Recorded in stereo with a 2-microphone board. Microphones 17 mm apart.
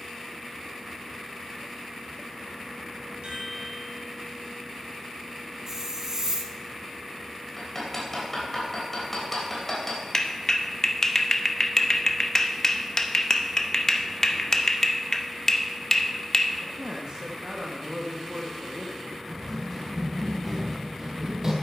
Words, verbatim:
Yeah, instead of that, I'm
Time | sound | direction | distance
3.2 | a chime | 75° right (ahead or behind) | 3 m
5.7 | a hiss | 30° right (ahead or behind) | 1.5 m
7.6 | hammering | 15° left (ahead or behind) | 3 m
10.1 | a clap | 25° left (ahead or behind) | 0.7 m
16.6 | a man speaking | 55° right (ahead or behind) | 1.5 m
19.3 | running footsteps | 10° right (ahead or behind) | 3.5 m